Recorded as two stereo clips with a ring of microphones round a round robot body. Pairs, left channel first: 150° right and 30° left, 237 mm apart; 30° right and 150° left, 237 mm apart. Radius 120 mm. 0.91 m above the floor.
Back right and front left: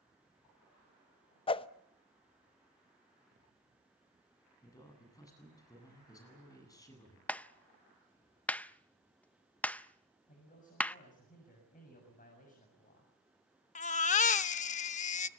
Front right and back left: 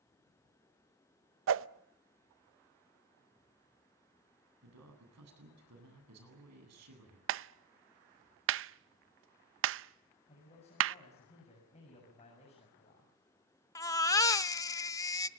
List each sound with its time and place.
1.5 s a whoosh: 145° left, 0.7 m
4.6 s a man speaking: 135° left, 8.5 m
7.3 s a clap: 125° left, 0.5 m
10.3 s a man speaking: 95° right, 7.5 m
13.8 s a baby crying: 100° right, 0.7 m